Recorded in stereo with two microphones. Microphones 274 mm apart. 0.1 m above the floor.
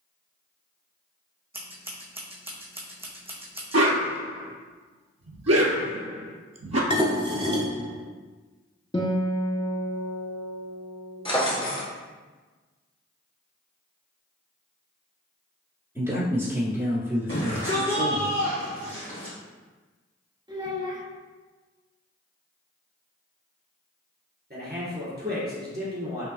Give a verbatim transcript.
And darkness came down through the forest. Then a handful of twigs dipped in water.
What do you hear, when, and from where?
1.5 s scissors: 20° right (ahead or behind), 0.9 m
3.7 s a whoosh: 65° right (ahead or behind), 0.6 m
6.9 s dishes clattering: 20° right (ahead or behind), 0.8 m
8.9 s a guitar: 20° left (ahead or behind), 0.7 m
11.2 s a drawer: 20° left (ahead or behind), 0.8 m
15.9 s a man speaking: 10° right (ahead or behind), 1.9 m
17.3 s a shout: 50° left (ahead or behind), 1.7 m
20.5 s a child speaking: 15° right (ahead or behind), 0.7 m
24.5 s a man speaking: 35° right (ahead or behind), 1.4 m